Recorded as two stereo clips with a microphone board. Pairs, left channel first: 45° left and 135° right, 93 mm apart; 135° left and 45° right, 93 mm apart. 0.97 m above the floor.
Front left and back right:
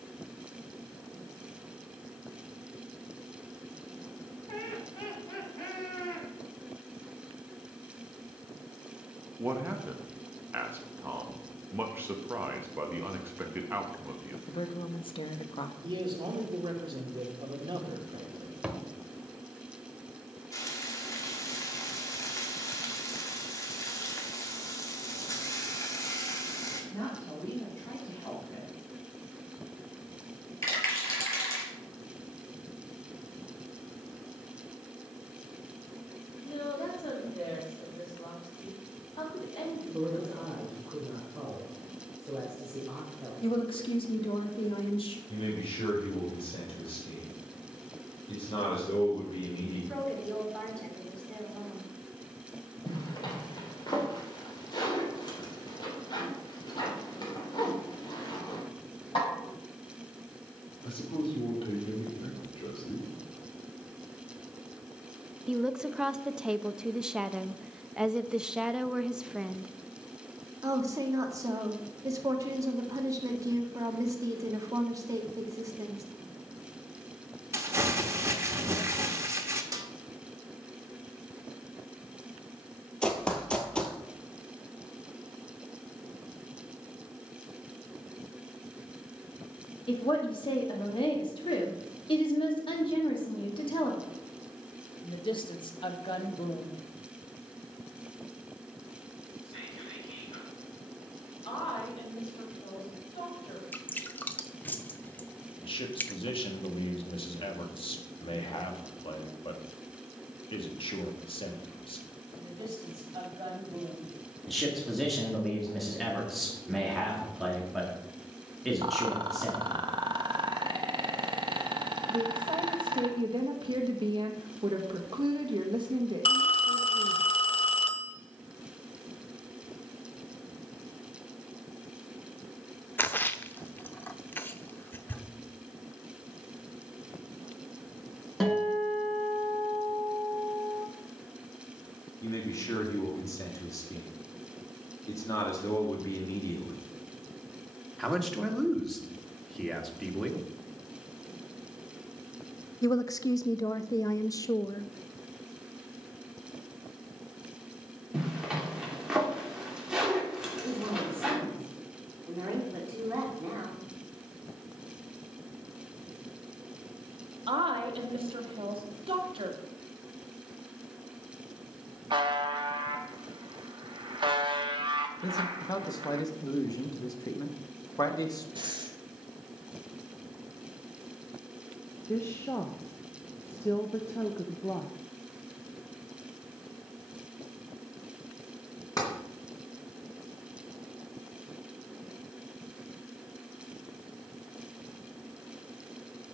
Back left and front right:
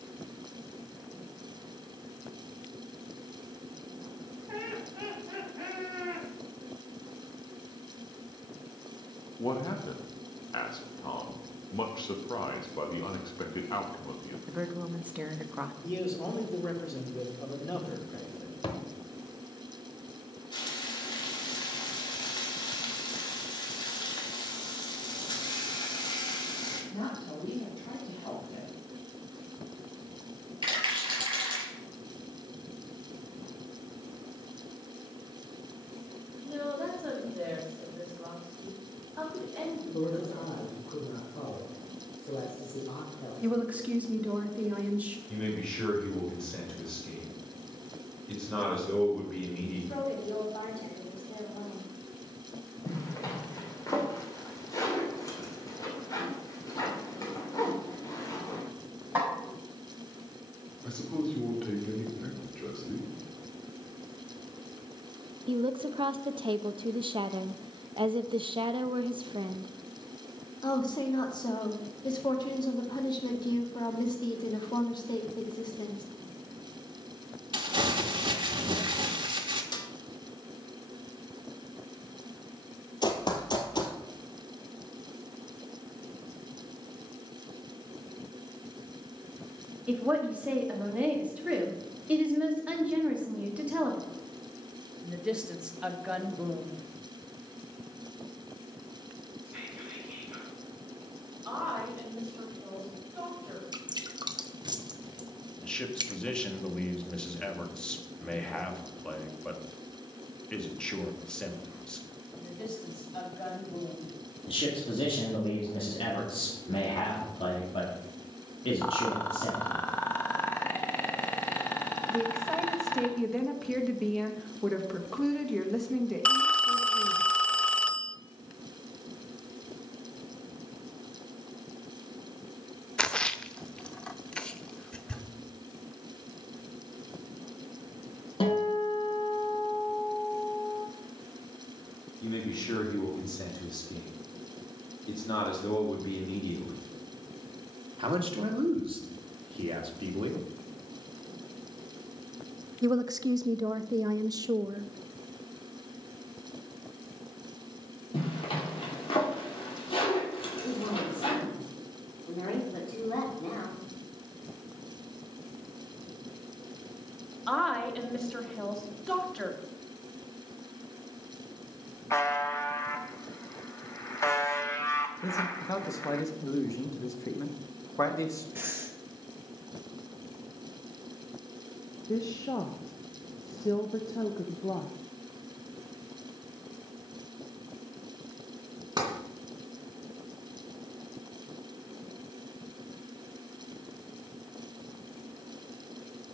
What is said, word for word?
What happened? Asked Tom, much surprised by the unexpected outcome of the event. The bird woman stared across. He is only the representative of another president. Not till we have tried to help him. No, that's unfair, said Miss Lofsky. How could any Lord of I could not follow, so as to see aunt help. You will excuse me, Dorothy, I am sure. You may be sure he will consent to escape. It's not as though it would be immediate. Probably the old bartender will stay alone. I suppose you won't take anything, Jessie. He looks across the table to the shadow, as if the shadow were his friend. Oh, say not so. Misfortunes are the punishment due for our misdeeds in a former state of existence. If what you say about Monet is true, it is most ungenerous in you to tell of it. In the distance, a gun boomed. I am Mister Poe's doctor. The ship's physician believes Missus Everts may have the plague, but isn't sure of the symptoms. In the distance, a gun boomed. The ship's physician believes Missus Everts may have the plague, but isn't sure of the symptoms. The excited state you then appeared to be in would have precluded your listening to any sort of reason. You may be sure he will consent to escape. It's not as though it would be immediately. How much do I lose? He asked feebly. You will excuse me, Dorothy, I am sure. We've only some, and there ain't but two left now. I am Mister Hill's doctor. Listen, without the slightest allusion to this treatment, quietly. This shot still betokens blood.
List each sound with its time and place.
4.5 s laughter: 15° left, 6 m; by 6.3 s 5° left, 6.5 m
9.4 s a man speaking: 165° left, 1.2 m
14.5 s a woman speaking: 30° left, 1.0 m
15.8 s a man speaking: 170° right, 2.5 m
18.6 s a thud: 150° left, 1.3 m
20.5 s frying: 100° left, 2 m
26.9 s a woman speaking: 105° left, 2.5 m
30.6 s a rattle: 10° right, 5.5 m
36.4 s a woman speaking: 25° left, 7 m
39.9 s a man speaking: 150° left, 3 m
43.4 s a woman speaking: 30° left, 1.8 m
45.3 s a man speaking: 55° left, 3.5 m
49.9 s a woman speaking: 125° left, 3.5 m
52.9 s a zipper: 85° left, 3 m
59.1 s a snare drum: 25° left, 6 m
60.8 s a man speaking: 55° left, 3.5 m
65.5 s a woman speaking: 55° right, 0.7 m
70.6 s a woman speaking: 175° left, 1.5 m
77.5 s crumpling: 75° right, 1.3 m
79.7 s a snare drum: 175° left, 1.3 m
83.0 s running footsteps: 125° left, 1.5 m
89.9 s a woman speaking: 30° left, 2.5 m
95.0 s a woman speaking: 35° left, 1.5 m
99.4 s whispering: 25° left, 7.5 m
101.5 s a woman speaking: 20° left, 5 m
103.7 s dripping: 20° right, 0.7 m
105.6 s a man speaking: 55° left, 1.7 m
112.3 s a woman speaking: straight behind, 6 m
114.5 s a man speaking: 135° left, 2 m
118.8 s a rattle: 155° right, 1.0 m
122.1 s a woman speaking: 135° right, 1.4 m
126.2 s a phone ringing: 60° left, 0.7 m
133.0 s a splash: 70° left, 0.6 m
138.4 s a guitar: 135° left, 3 m
142.2 s a man speaking: 100° left, 2 m
148.0 s a man speaking: 45° right, 1.8 m
152.8 s a woman speaking: straight ahead, 0.6 m
158.1 s a zipper: 145° left, 2.5 m
160.6 s a woman speaking: 160° left, 3 m
167.5 s a woman speaking: 140° right, 1.8 m
172.1 s a buzzer: 165° right, 1.1 m
175.2 s a man speaking: 85° left, 1.3 m
178.6 s breathing: 110° right, 1.1 m
182.1 s a woman speaking: 100° left, 0.7 m
189.0 s tapping: 5° right, 3 m